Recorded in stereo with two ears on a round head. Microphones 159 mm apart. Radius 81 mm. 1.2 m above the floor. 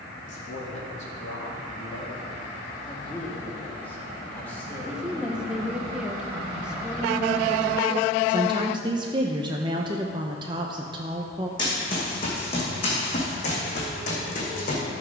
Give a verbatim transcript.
Spoilers, not never. Agreeables are Even still. though they reappear time, spoilers never. Sometimes these figures are mounted upon the tops of tall poles.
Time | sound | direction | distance
0.2 | a man speaking | 75° left (ahead or behind) | 3 m
2.9 | a man speaking | 10° left (ahead or behind) | 2 m
4.9 | a woman speaking | 5° right (ahead or behind) | 0.9 m
8.3 | a woman speaking | 25° right (ahead or behind) | 0.6 m
11.6 | running footsteps | 25° left (ahead or behind) | 4 m